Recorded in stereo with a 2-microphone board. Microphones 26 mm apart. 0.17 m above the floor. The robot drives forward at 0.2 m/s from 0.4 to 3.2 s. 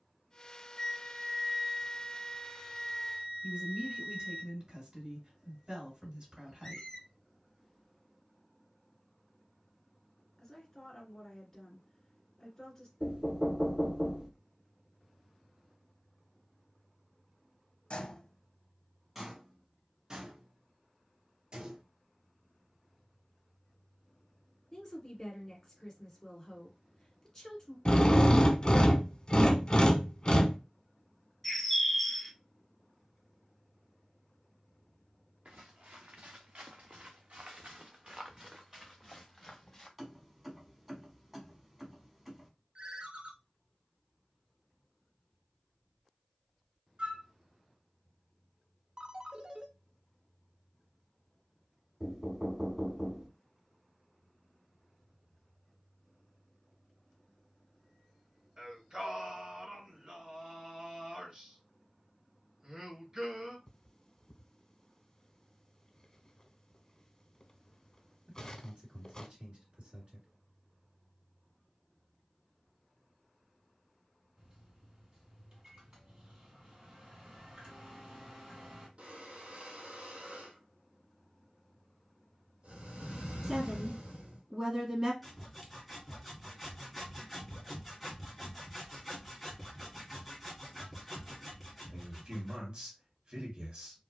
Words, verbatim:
He was immediately taken into custody and fell from his proud height. As I thought on what I had done, I felt as... Things will be better next Christmas, we'll hope. The children... Elke Lars. Elke. With the consequence, he changed the subject. Seven. Whether the mech... In a few months, Vidigus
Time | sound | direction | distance
0.8 | a flute | 20° left (ahead or behind) | 0.7 m
3.4 | a woman speaking | 45° right (ahead or behind) | 2.5 m
6.6 | a squeak | 20° left (ahead or behind) | 1.0 m
10.4 | a woman speaking | 15° left (ahead or behind) | 1.7 m
13.0 | knocking | 50° right (ahead or behind) | 2.0 m
17.9 | footsteps | 50° left (ahead or behind) | 0.5 m
24.7 | a woman speaking | 15° left (ahead or behind) | 1.7 m
27.9 | a drill | 35° left (ahead or behind) | 0.5 m
31.4 | a bird | 5° left (ahead or behind) | 0.7 m
35.5 | footsteps | 80° right | 1.4 m
40.0 | keys jangling | 10° right (ahead or behind) | 1.1 m
42.8 | a ringtone | 60° right (ahead or behind) | 0.7 m
47.0 | a flute | 55° right (ahead or behind) | 1.5 m
49.0 | a ringtone | 35° right (ahead or behind) | 0.6 m
52.0 | knocking | 25° right (ahead or behind) | 0.9 m
58.6 | singing | 35° right (ahead or behind) | 1.9 m
63.7 | cutlery clinking | 25° left (ahead or behind) | 0.6 m
68.3 | a man speaking | 60° right (ahead or behind) | 2.5 m
74.4 | a microwave | 35° right (ahead or behind) | 1.8 m
79.0 | breathing | 60° right (ahead or behind) | 1.1 m
83.4 | a woman speaking | 30° right (ahead or behind) | 2 m
85.2 | sawing | 5° right (ahead or behind) | 1.6 m
91.9 | a man speaking | 50° right (ahead or behind) | 2 m